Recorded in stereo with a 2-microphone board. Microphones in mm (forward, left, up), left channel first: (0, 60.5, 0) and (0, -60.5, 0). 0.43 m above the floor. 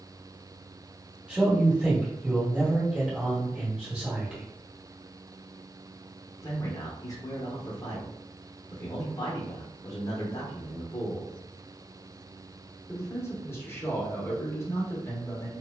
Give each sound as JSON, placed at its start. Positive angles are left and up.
{"t": 1.3, "sound": "a man speaking", "side_deg": -5, "distance_m": 1.1}
{"t": 6.4, "sound": "a man speaking", "side_deg": 30, "distance_m": 0.8}
{"t": 12.9, "sound": "a man speaking", "side_deg": 20, "distance_m": 0.9}